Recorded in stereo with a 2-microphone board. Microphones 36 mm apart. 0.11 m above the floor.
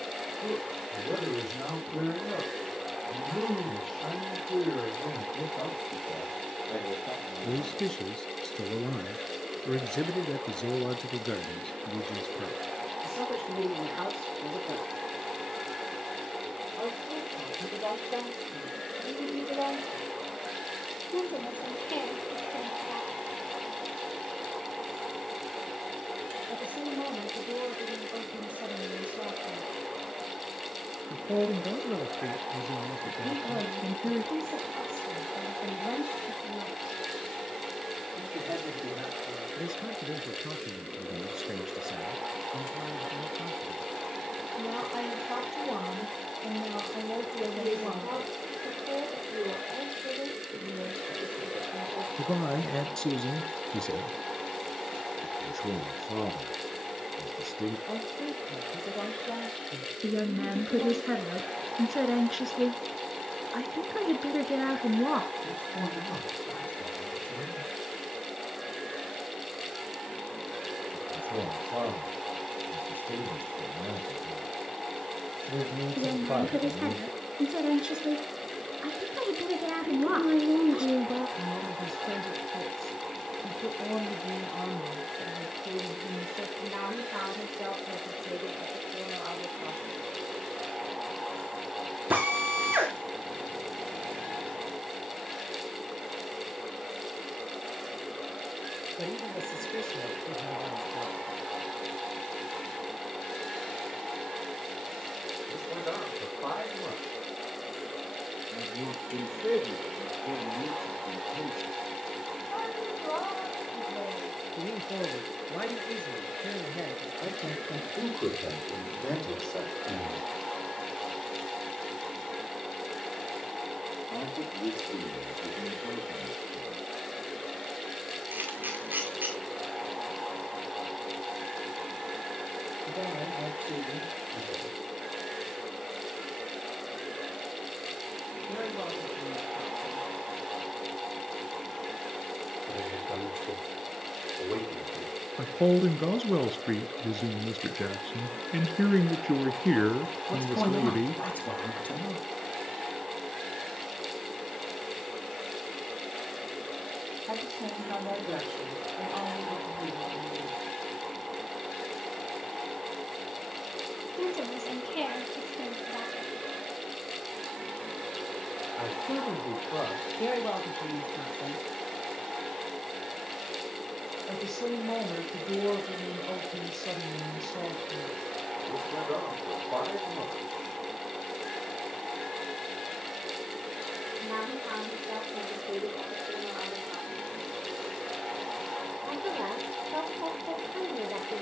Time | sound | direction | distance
0.4 | a man speaking | 10° right (ahead or behind) | 7 m
5.3 | a man speaking | 65° left (ahead or behind) | 3.5 m
7.4 | a man speaking | 20° left (ahead or behind) | 1.5 m
13.0 | a man speaking | 5° right (ahead or behind) | 7.5 m
16.8 | a woman speaking | 10° right (ahead or behind) | 8.5 m
21.1 | a woman speaking | 60° left (ahead or behind) | 3 m
26.5 | a woman speaking | 45° right (ahead or behind) | 4.5 m
31.1 | a man speaking | centre (ahead or behind) | 1.4 m
33.2 | a woman speaking | 15° right (ahead or behind) | 9 m
38.2 | a man speaking | 50° right (ahead or behind) | 7 m
39.6 | a man speaking | 15° right (ahead or behind) | 1.6 m
44.6 | a woman speaking | 10° right (ahead or behind) | 3 m
47.4 | a woman speaking | 70° right (ahead or behind) | 3.5 m
52.2 | a man speaking | 20° left (ahead or behind) | 1.1 m
55.2 | a man speaking | centre (ahead or behind) | 1.7 m
57.9 | a woman speaking | 20° left (ahead or behind) | 3 m
60.0 | a woman speaking | 5° right (ahead or behind) | 1.2 m
65.4 | a man speaking | 70° left (ahead or behind) | 4.5 m
70.9 | a man speaking | 70° right (ahead or behind) | 3.5 m
76.0 | a woman speaking | 25° right (ahead or behind) | 1.5 m
79.9 | a woman speaking | 35° right (ahead or behind) | 1.8 m
81.4 | a woman speaking | 10° left (ahead or behind) | 3 m
86.6 | a woman speaking | 15° right (ahead or behind) | 7 m
92.1 | a drill | 60° right (ahead or behind) | 4.5 m
99.0 | a man speaking | 15° left (ahead or behind) | 2 m
105.5 | a man speaking | 5° right (ahead or behind) | 8 m
108.5 | a man speaking | 10° right (ahead or behind) | 2.5 m
112.5 | a woman speaking | 25° left (ahead or behind) | 7 m
114.6 | a man speaking | 40° left (ahead or behind) | 2 m
117.2 | a man speaking | 20° left (ahead or behind) | 5 m
124.1 | a man speaking | 80° left | 8 m
128.3 | a camera shutter | 65° right (ahead or behind) | 4.5 m
132.9 | a man speaking | 60° right (ahead or behind) | 4 m
138.5 | a woman speaking | 15° left (ahead or behind) | 4 m
142.7 | a man speaking | 30° right (ahead or behind) | 7.5 m
145.4 | a man speaking | 5° left (ahead or behind) | 1.1 m
150.3 | a man speaking | 55° left (ahead or behind) | 5 m
157.3 | a woman speaking | 5° right (ahead or behind) | 9.5 m
164.2 | a woman speaking | 10° left (ahead or behind) | 3 m
168.8 | a man speaking | 60° left (ahead or behind) | 4.5 m
170.2 | a woman speaking | 50° left (ahead or behind) | 2.5 m
174.3 | a woman speaking | 10° left (ahead or behind) | 4 m
178.7 | a man speaking | 20° right (ahead or behind) | 7.5 m
184.2 | a woman speaking | 50° right (ahead or behind) | 7.5 m
189.1 | a woman speaking | 65° right (ahead or behind) | 4 m